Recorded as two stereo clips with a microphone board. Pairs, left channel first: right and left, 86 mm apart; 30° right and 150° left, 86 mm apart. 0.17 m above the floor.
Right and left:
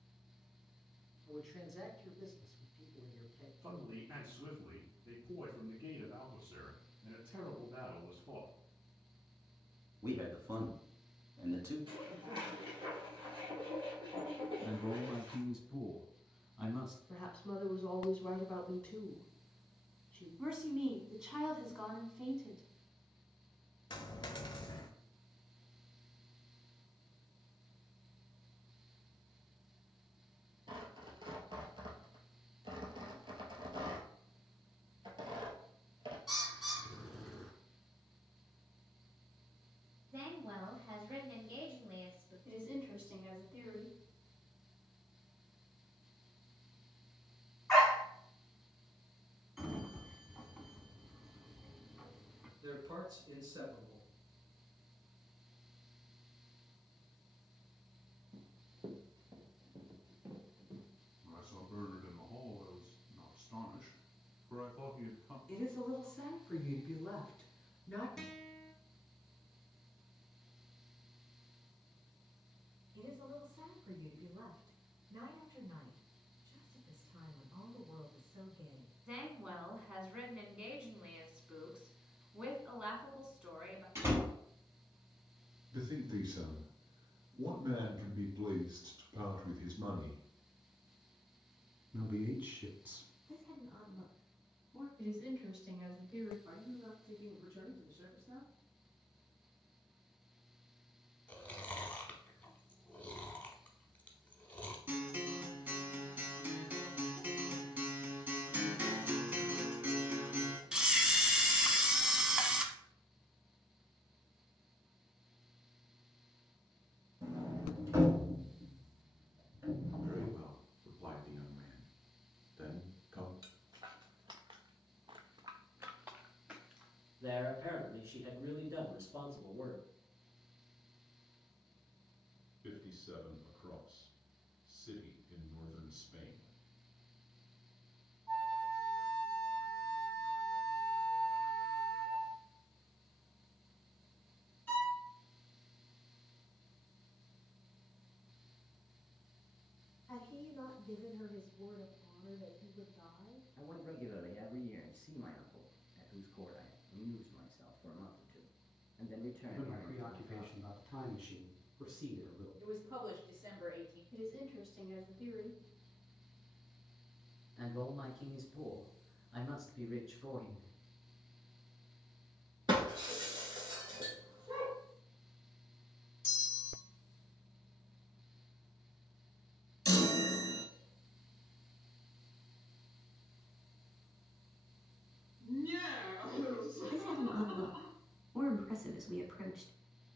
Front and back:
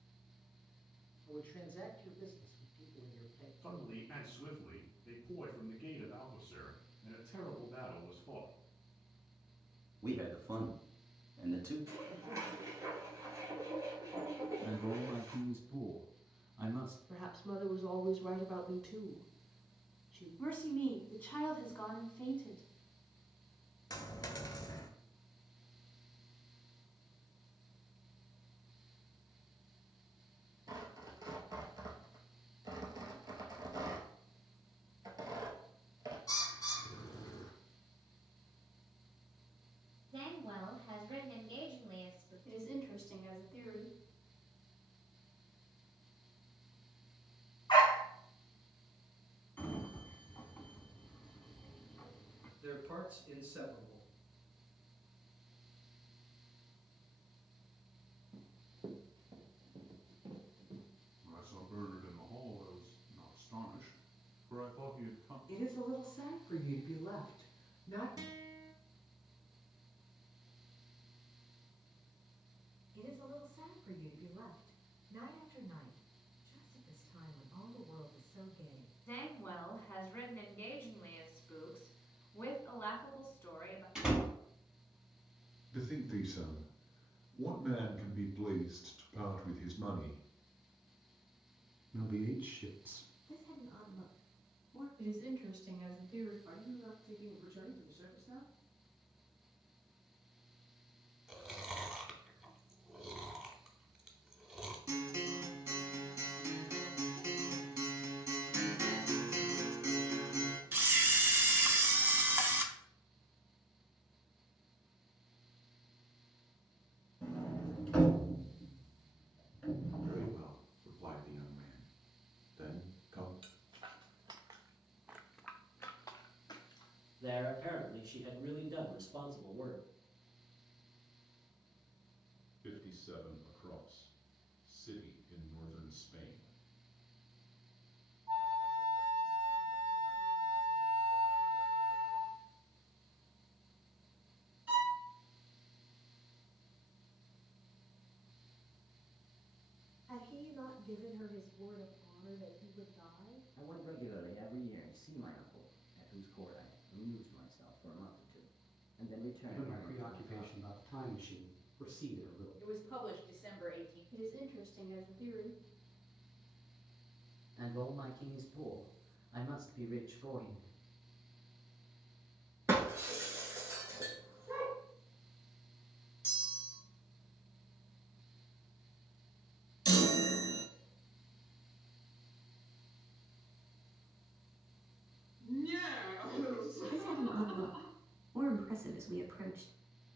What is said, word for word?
I would transact your business with people in your pay. Suddenly and swiftly, they poured from the gate of Alcocer, and a terrible battle was fought. We had the fun, and the two. And roll my king's pool. I must. Perhaps Mother was always right about me too. She... Mercy me, the child has gone and fainted. Zangwill has written engagingly as... It is interesting as a theory. Their parts inseparable. When I saw Bernard in the hall, I was not astonished, for I thought he had come... It is a little sad for you to be left. Not... It is a little sad for you to be left, night after night, just at this time when all the world is so gay. Zangwill has written engagingly as spooks, with a laughable story about... Bethink thee, son, what man can be pleased to part with his money? There'll be eight ships. This had an odd look. What? It is interesting as a theory. Are you not taking returning to the surface now? Very well, replied the young man. Then come. There, apparently, she had really done responsible work. fifty-seven across. City in northern Spain. Had he not given her his word of honor that he would die? I went regularly every year and see my uncle, at whose court I amused myself for a month or two, and then returned. But my preoccupation about the time machine receded a little. It was published December eighteenth. It is interesting as a theory. And though my king is poor, I must be rich for him. This had an odd look, more impressive as we approached.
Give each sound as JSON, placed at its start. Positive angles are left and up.
{"t": 1.3, "sound": "a man speaking", "azimuth_deg": 5, "distance_m": 1.1}
{"t": 3.6, "sound": "a man speaking", "azimuth_deg": 45, "distance_m": 1.7}
{"t": 10.0, "sound": "a man speaking", "azimuth_deg": 125, "distance_m": 1.2}
{"t": 11.9, "sound": "dishes clattering", "azimuth_deg": 105, "distance_m": 1.8}
{"t": 14.6, "sound": "a man speaking", "azimuth_deg": 165, "distance_m": 1.2}
{"t": 17.1, "sound": "a woman speaking", "azimuth_deg": -125, "distance_m": 1.0}
{"t": 20.4, "sound": "a woman speaking", "azimuth_deg": 20, "distance_m": 1.1}
{"t": 23.9, "sound": "a dropped coin", "azimuth_deg": -65, "distance_m": 0.5}
{"t": 30.7, "sound": "tearing paper", "azimuth_deg": 110, "distance_m": 1.0}
{"t": 36.3, "sound": "a bird", "azimuth_deg": 0, "distance_m": 1.1}
{"t": 40.1, "sound": "a woman speaking", "azimuth_deg": 150, "distance_m": 2.0}
{"t": 42.5, "sound": "a woman speaking", "azimuth_deg": 40, "distance_m": 1.8}
{"t": 47.7, "sound": "a dog barking", "azimuth_deg": -5, "distance_m": 2.5}
{"t": 49.6, "sound": "a sliding door", "azimuth_deg": 10, "distance_m": 0.6}
{"t": 52.6, "sound": "a man speaking", "azimuth_deg": 80, "distance_m": 1.6}
{"t": 58.3, "sound": "running footsteps", "azimuth_deg": 100, "distance_m": 0.7}
{"t": 61.2, "sound": "a man speaking", "azimuth_deg": 150, "distance_m": 1.3}
{"t": 65.5, "sound": "a woman speaking", "azimuth_deg": -10, "distance_m": 2.5}
{"t": 68.2, "sound": "a guitar", "azimuth_deg": -175, "distance_m": 0.7}
{"t": 72.9, "sound": "a woman speaking", "azimuth_deg": 115, "distance_m": 2.5}
{"t": 79.1, "sound": "a woman speaking", "azimuth_deg": 20, "distance_m": 1.3}
{"t": 84.0, "sound": "a door slam", "azimuth_deg": 75, "distance_m": 1.2}
{"t": 85.7, "sound": "a man speaking", "azimuth_deg": 65, "distance_m": 1.9}
{"t": 91.9, "sound": "a man speaking", "azimuth_deg": 115, "distance_m": 1.1}
{"t": 93.3, "sound": "a woman speaking", "azimuth_deg": -10, "distance_m": 2.5}
{"t": 95.0, "sound": "a woman speaking", "azimuth_deg": 170, "distance_m": 2.5}
{"t": 96.5, "sound": "a man speaking", "azimuth_deg": 125, "distance_m": 1.3}
{"t": 101.3, "sound": "chewing", "azimuth_deg": -135, "distance_m": 0.8}
{"t": 104.9, "sound": "a guitar", "azimuth_deg": 140, "distance_m": 0.7}
{"t": 110.7, "sound": "a camera shutter", "azimuth_deg": 160, "distance_m": 0.6}
{"t": 117.2, "sound": "a sliding door", "azimuth_deg": 45, "distance_m": 1.2}
{"t": 120.0, "sound": "a man speaking", "azimuth_deg": 155, "distance_m": 1.8}
{"t": 123.4, "sound": "footsteps", "azimuth_deg": 135, "distance_m": 1.2}
{"t": 127.2, "sound": "a man speaking", "azimuth_deg": 140, "distance_m": 1.9}
{"t": 132.6, "sound": "a man speaking", "azimuth_deg": 30, "distance_m": 1.6}
{"t": 138.3, "sound": "a flute", "azimuth_deg": 170, "distance_m": 2.0}
{"t": 144.7, "sound": "a violin", "azimuth_deg": -155, "distance_m": 1.8}
{"t": 150.1, "sound": "a woman speaking", "azimuth_deg": -120, "distance_m": 1.1}
{"t": 153.6, "sound": "a man speaking", "azimuth_deg": -20, "distance_m": 2.0}
{"t": 159.5, "sound": "a man speaking", "azimuth_deg": 25, "distance_m": 1.6}
{"t": 162.6, "sound": "a woman speaking", "azimuth_deg": 45, "distance_m": 2.5}
{"t": 164.1, "sound": "a woman speaking", "azimuth_deg": 180, "distance_m": 2.0}
{"t": 167.6, "sound": "a man speaking", "azimuth_deg": 180, "distance_m": 1.9}
{"t": 172.7, "sound": "breaking glass", "azimuth_deg": 95, "distance_m": 1.2}
{"t": 176.2, "sound": "a bell", "azimuth_deg": -75, "distance_m": 0.8}
{"t": 179.8, "sound": "a chime", "azimuth_deg": -50, "distance_m": 0.9}
{"t": 185.4, "sound": "laughter", "azimuth_deg": 85, "distance_m": 1.5}
{"t": 186.9, "sound": "a woman speaking", "azimuth_deg": 170, "distance_m": 1.2}